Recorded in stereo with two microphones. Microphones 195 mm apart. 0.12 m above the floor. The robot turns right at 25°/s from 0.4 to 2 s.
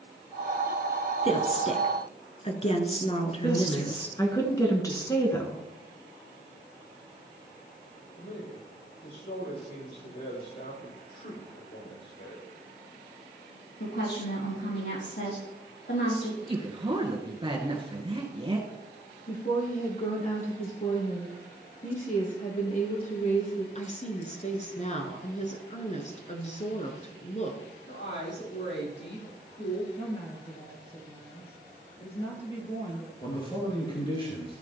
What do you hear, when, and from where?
1.2 s a woman speaking: 35° left (ahead or behind), 1.2 m; by 4.2 s 30° left (ahead or behind), 1.2 m
3.4 s a woman speaking: 15° left (ahead or behind), 1.6 m
8.2 s a man speaking: 60° left (ahead or behind), 5.5 m
13.8 s a woman speaking: 65° left (ahead or behind), 4.5 m
16.5 s a man speaking: 25° right (ahead or behind), 1.7 m
19.3 s a woman speaking: 40° left (ahead or behind), 3 m
23.8 s a woman speaking: 35° left (ahead or behind), 1.3 m
27.9 s a woman speaking: 65° left (ahead or behind), 5 m
30.0 s a woman speaking: 30° left (ahead or behind), 2.5 m
33.2 s a man speaking: 25° left (ahead or behind), 2 m